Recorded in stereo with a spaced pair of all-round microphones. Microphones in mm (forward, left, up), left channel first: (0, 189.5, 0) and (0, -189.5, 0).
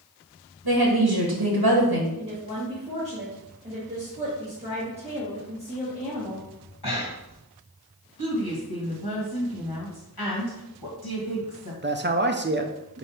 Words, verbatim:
They had leisure to think of other things. And if one be fortunate, and if their split be striped tail of a concealed animal. Dubious thing the person can announce, and what do you think, sir? That's how I see it.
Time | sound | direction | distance
0.7 | a woman speaking | 70° right (ahead or behind) | 1.3 m
2.2 | a woman speaking | 15° right (ahead or behind) | 2 m
6.8 | breathing | 80° left | 1.7 m
8.2 | a woman speaking | 75° left (ahead or behind) | 1.6 m
11.8 | a man speaking | 30° right (ahead or behind) | 0.6 m